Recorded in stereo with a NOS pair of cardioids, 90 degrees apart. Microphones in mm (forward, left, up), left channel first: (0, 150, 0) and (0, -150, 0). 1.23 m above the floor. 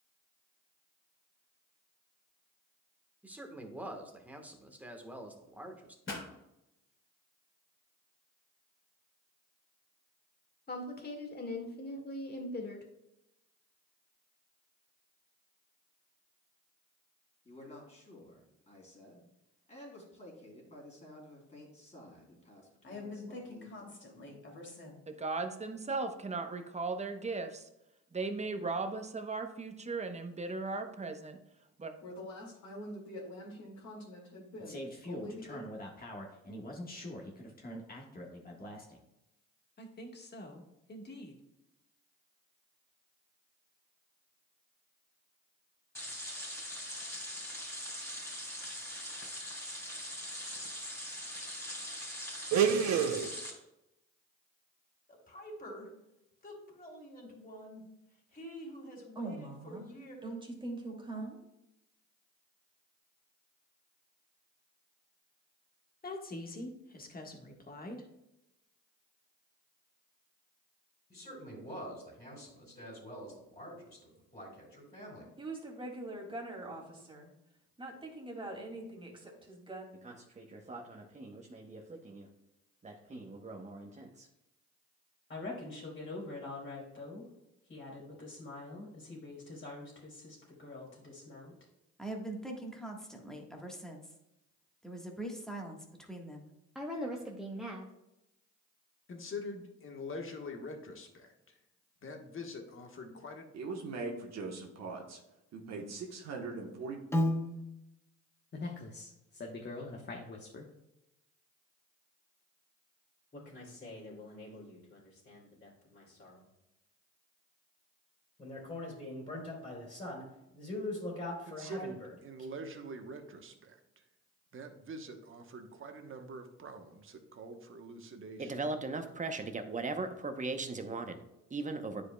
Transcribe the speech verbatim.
He certainly was the handsomest as well as the largest. Complicated and infinitely embittered. You were not sure, I said, and was placated by the sound of a faint sigh that passed between I have been thinking constantly ever since. The gods themselves cannot recall their gifts. They may rob us of our future and embitter our present, but where the last island of the Atlantean continent had been... It saved fuel to turn without power, and he wasn't sure he could have turned accurately by blasting. I think so, indeed. The Piper, the brilliant one, he who has waited oh, for years. Don't you think he'll come? That's easy, his cousin replied. He certainly was the handsomest as well as the largest of the Flycatcher family. He was the regular gunner officer, not thinking about anything except his gun. You concentrate your thought on a pain which may be afflicting you. That pain will grow more intense. I reckon she'll get over it all right, though, he added with a smile as he raised his arms to assist the girl to dismount. I have been thinking constantly ever since. There was a brief silence between them. I run the risk of being mad. Considered in leisurely retrospect, that visit offered quite a... It was made for Joseph Potts, who paid six hundred forty... The necklace, said the girl in a frightened whisper. What can I say that will enable you to understand the depth of my sorrow? When their corn is being burnt up by the sun, the Zulus look out for a heaven bird. In leisurely retrospect, that visit offered quite a number of problems that called for elucidation. It developed enough pressure to get whatever appropriations it wanted, even over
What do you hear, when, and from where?
3.2 s a man speaking: 5° right, 1.3 m
6.1 s a pop: 40° left, 3 m
10.7 s a woman speaking: 30° left, 1.9 m
17.4 s a man speaking: 20° left, 3 m
22.8 s a woman speaking: 40° left, 2.5 m
25.1 s a woman speaking: 20° right, 0.9 m
32.0 s a woman speaking: 65° left, 2 m
34.6 s a man speaking: 30° left, 1.4 m
39.8 s a woman speaking: 35° left, 1.6 m
46.0 s frying: 10° left, 3 m
52.5 s a blender: 70° right, 0.7 m
55.1 s a woman speaking: 30° left, 3.5 m
59.1 s a woman speaking: 15° right, 2.5 m
66.0 s a woman speaking: 30° left, 1.5 m
71.1 s a man speaking: 25° left, 3.5 m
75.4 s a woman speaking: 15° right, 2.5 m
79.9 s a man speaking: 25° right, 1.0 m
85.3 s a woman speaking: 35° left, 3 m
92.0 s a woman speaking: straight ahead, 1.4 m
96.8 s a woman speaking: straight ahead, 0.9 m
99.1 s a man speaking: 45° left, 1.3 m
103.5 s a man speaking: 65° right, 1.2 m
107.1 s a piano: 10° left, 0.9 m
108.5 s a man speaking: 35° left, 1.1 m
113.3 s a man speaking: 35° left, 3 m
118.4 s a man speaking: 25° left, 3.5 m
121.5 s a man speaking: 45° right, 1.1 m
128.4 s a man speaking: 25° right, 0.8 m